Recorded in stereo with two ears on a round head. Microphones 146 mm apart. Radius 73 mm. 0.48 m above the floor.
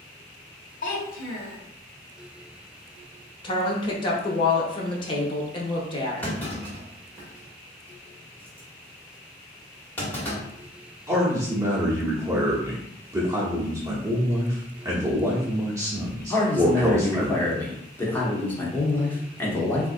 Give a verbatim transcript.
Enter. Tarlin picked up the wallet from the table and looked at it. Hard is the matter you require of me, that I will lose my own life and the life of my sons. Hard is the matter you require of me, that I will lose my own life and the life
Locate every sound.
0.8 s a child speaking: 55° left (ahead or behind), 1.1 m
3.4 s a woman speaking: 30° left (ahead or behind), 0.8 m
6.2 s a clunk: 15° left (ahead or behind), 1.5 m
11.1 s a man speaking: 20° right (ahead or behind), 0.9 m
16.3 s a man speaking: 10° left (ahead or behind), 0.9 m